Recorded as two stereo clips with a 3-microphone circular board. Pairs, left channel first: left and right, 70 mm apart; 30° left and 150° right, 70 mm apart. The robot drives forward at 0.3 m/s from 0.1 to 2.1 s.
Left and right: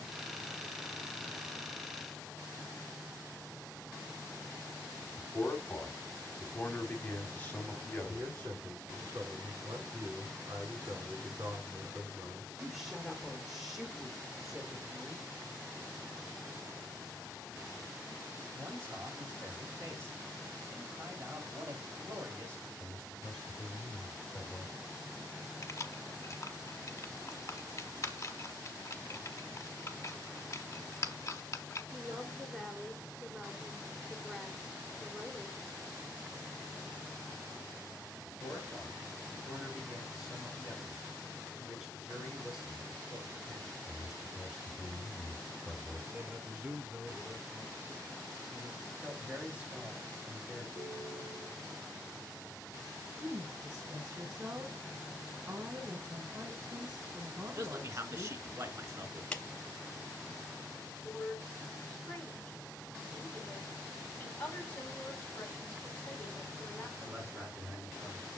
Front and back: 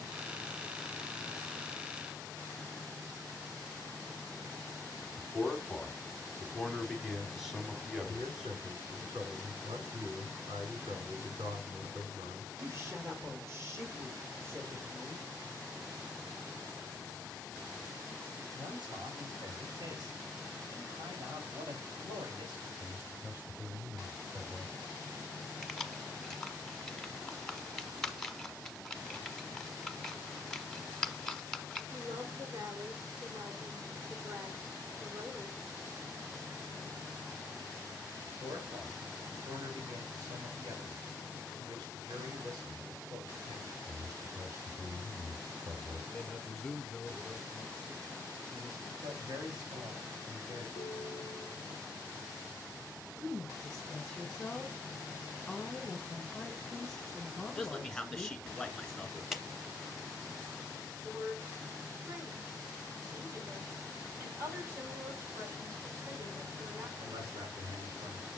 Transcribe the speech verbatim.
Four o'clock. The coroner began to sum up the evidence. Sergeant, what years I regarded the document of my... You shut up or I'll shoot you, said the coroner. Young Tom was very face. And find out what a glorious change must be in that way. He loved the valley, the mountains, the grass, the lilies. Four o'clock, the coroner began to sum up the evidence, to which the jury listened with close attention. I wish to press the point you felt like. They have resumed their overnight conversation. It was kept very small and very interesting. Do not distress yourself. I was the high priest from Monmouth. Just let me have the sheet to wipe myself with. The words strange, singular, and other similar expressions fixated my curiosity. I must wrap the man in charge.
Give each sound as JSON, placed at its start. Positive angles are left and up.
{"t": 5.2, "sound": "a man speaking", "azimuth_deg": 130, "distance_m": 1.4}
{"t": 8.1, "sound": "a man speaking", "azimuth_deg": -140, "distance_m": 5.5}
{"t": 12.6, "sound": "a woman speaking", "azimuth_deg": -175, "distance_m": 1.4}
{"t": 18.5, "sound": "a man speaking", "azimuth_deg": -140, "distance_m": 2.5}
{"t": 22.8, "sound": "a man speaking", "azimuth_deg": 165, "distance_m": 1.8}
{"t": 25.6, "sound": "keys jangling", "azimuth_deg": 110, "distance_m": 0.9}
{"t": 31.9, "sound": "a woman speaking", "azimuth_deg": -170, "distance_m": 1.3}
{"t": 38.3, "sound": "a man speaking", "azimuth_deg": -175, "distance_m": 5.0}
{"t": 43.9, "sound": "a man speaking", "azimuth_deg": -175, "distance_m": 1.9}
{"t": 46.1, "sound": "a man speaking", "azimuth_deg": -50, "distance_m": 1.3}
{"t": 48.9, "sound": "a man speaking", "azimuth_deg": -165, "distance_m": 2.0}
{"t": 50.8, "sound": "a ringtone", "azimuth_deg": -140, "distance_m": 1.4}
{"t": 53.2, "sound": "a woman speaking", "azimuth_deg": -55, "distance_m": 1.5}
{"t": 57.5, "sound": "a man speaking", "azimuth_deg": -55, "distance_m": 1.8}
{"t": 59.3, "sound": "a clap", "azimuth_deg": 140, "distance_m": 1.0}
{"t": 61.0, "sound": "a woman speaking", "azimuth_deg": 160, "distance_m": 3.0}
{"t": 67.0, "sound": "a man speaking", "azimuth_deg": -150, "distance_m": 4.5}